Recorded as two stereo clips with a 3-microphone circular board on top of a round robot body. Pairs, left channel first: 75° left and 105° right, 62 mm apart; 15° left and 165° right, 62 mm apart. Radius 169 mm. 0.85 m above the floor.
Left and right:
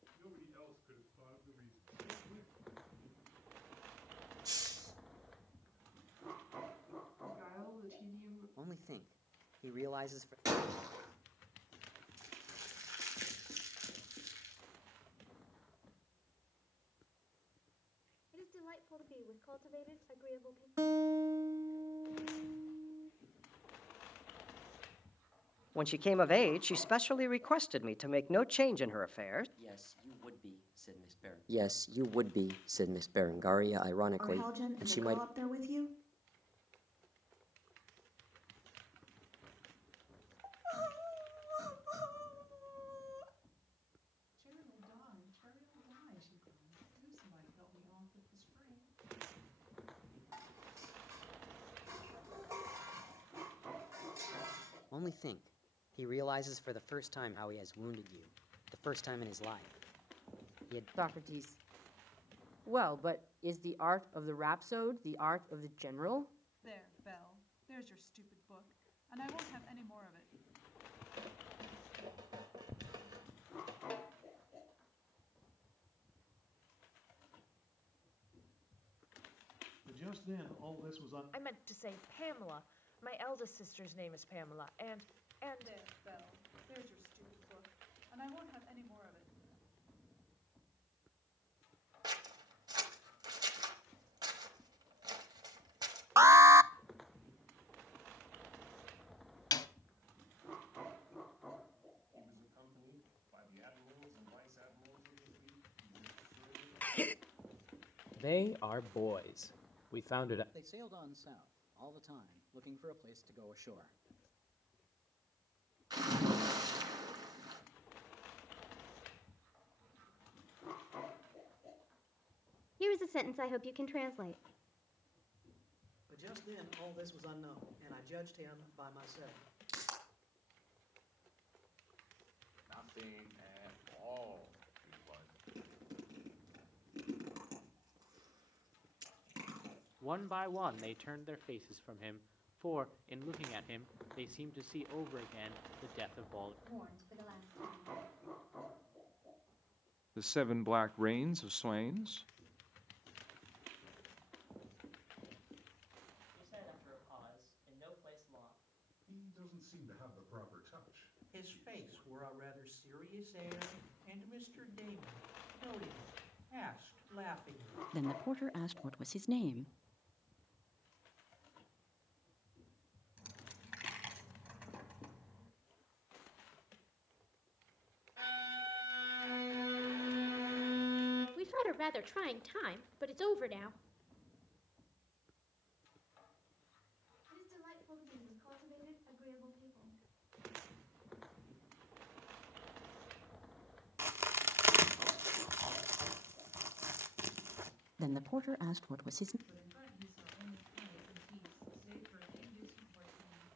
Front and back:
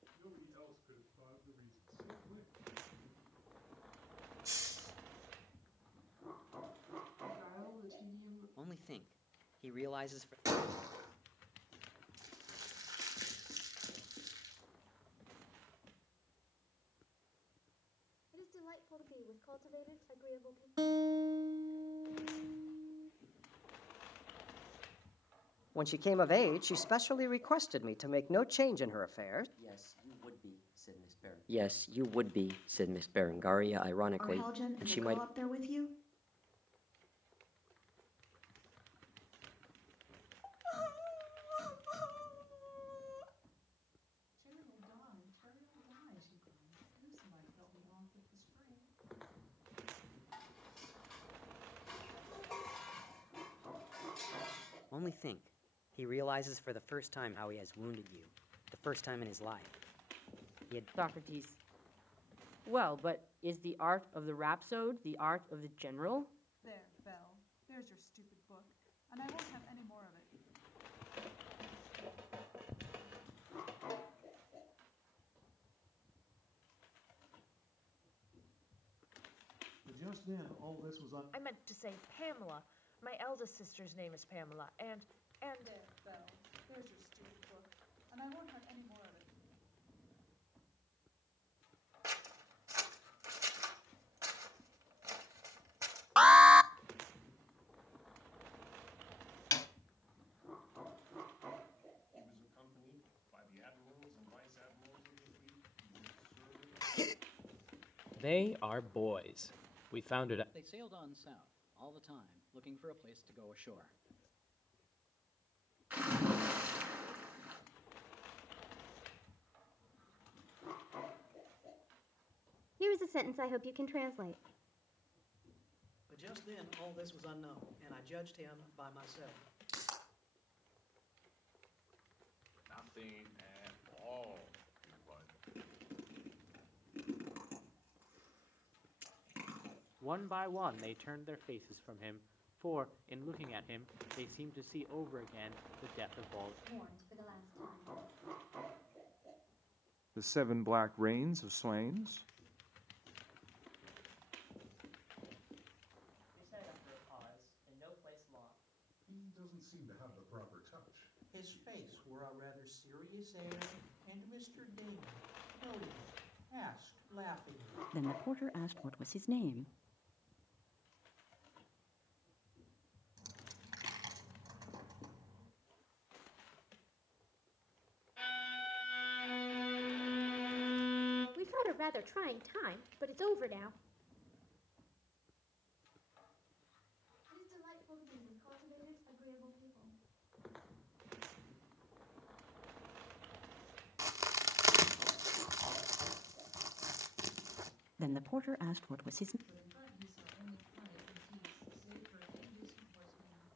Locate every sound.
0.1 s a man speaking: 160° right, 10 m; by 2.5 s 170° right, 8 m
4.5 s a hiss: 125° right, 2.5 m
7.2 s a woman speaking: 160° right, 9.5 m
8.6 s a man speaking: 70° right, 1.0 m
10.4 s breaking glass: 135° right, 7 m
12.2 s crumpling: 145° right, 4 m
18.3 s a woman speaking: 5° left, 1.6 m
20.8 s a guitar: 150° right, 1.3 m
25.8 s a man speaking: straight ahead, 0.6 m
29.6 s a man speaking: 10° right, 1.7 m
31.5 s a man speaking: 100° right, 0.6 m
34.2 s a woman speaking: 60° right, 2.5 m
40.4 s crying: 75° right, 3 m
44.4 s a woman speaking: 130° right, 8 m
50.3 s dishes clattering: 70° right, 3.5 m
54.9 s a man speaking: 65° left, 0.5 m
61.0 s a man speaking: 120° right, 0.8 m
66.6 s a woman speaking: 10° right, 1.8 m
71.0 s a squeak: 100° right, 0.7 m
73.9 s a snare drum: 5° left, 1.4 m
79.9 s a man speaking: straight behind, 1.9 m
81.3 s a woman speaking: 40° left, 1.1 m
85.6 s a woman speaking: 160° right, 3.5 m
92.0 s scissors: 120° right, 1.1 m
96.2 s an alarm: 95° right, 1.0 m
99.5 s a snare drum: 50° left, 0.7 m
102.2 s a man speaking: 70° right, 6.5 m
106.8 s a gasp: 10° left, 0.6 m
108.2 s a man speaking: 95° left, 0.5 m
110.5 s a man speaking: 95° right, 1.5 m
115.9 s a splash: 100° right, 2 m
122.8 s a woman speaking: 155° left, 0.7 m
126.1 s a man speaking: 80° right, 4 m
129.7 s a pop: 135° right, 4 m
132.7 s a man speaking: 75° right, 4.5 m
135.5 s chewing: 105° right, 5 m
140.0 s a man speaking: 155° right, 1.0 m
146.6 s a woman speaking: 135° right, 5.5 m
150.2 s a man speaking: straight behind, 0.5 m
156.4 s a man speaking: 120° right, 7.5 m
159.1 s a man speaking: 145° right, 7.5 m
161.3 s a man speaking: 160° right, 4.5 m
167.9 s a woman speaking: 10° right, 0.6 m
173.2 s a dropped coin: 175° right, 1.7 m
178.2 s a violin: 60° right, 4.5 m
181.4 s a woman speaking: 175° left, 1.0 m
187.3 s a woman speaking: 145° right, 8.5 m
194.0 s a crack: 145° right, 1.4 m
198.0 s a woman speaking: 115° right, 0.9 m
199.5 s a woman speaking: 165° right, 6.5 m